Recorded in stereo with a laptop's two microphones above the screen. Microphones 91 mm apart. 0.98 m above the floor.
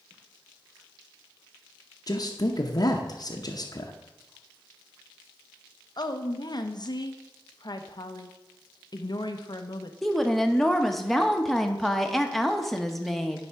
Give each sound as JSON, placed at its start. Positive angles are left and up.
{"t": 2.1, "sound": "a man speaking", "side_deg": 45, "distance_m": 0.8}
{"t": 6.0, "sound": "a woman speaking", "side_deg": 50, "distance_m": 0.6}
{"t": 10.0, "sound": "a woman speaking", "side_deg": 0, "distance_m": 0.9}